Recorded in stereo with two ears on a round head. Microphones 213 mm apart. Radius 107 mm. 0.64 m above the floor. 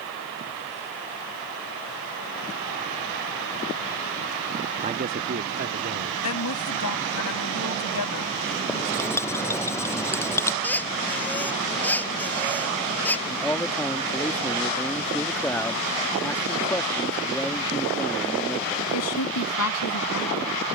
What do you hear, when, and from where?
4.8 s a man speaking: 30° right (ahead or behind); by 6.1 s 40° right (ahead or behind)
6.2 s a woman speaking: 80° left
8.7 s writing: 10° left (ahead or behind)
10.6 s a squeak: 5° left (ahead or behind)
13.3 s a man speaking: 10° left (ahead or behind)
18.9 s a woman speaking: 75° left (ahead or behind)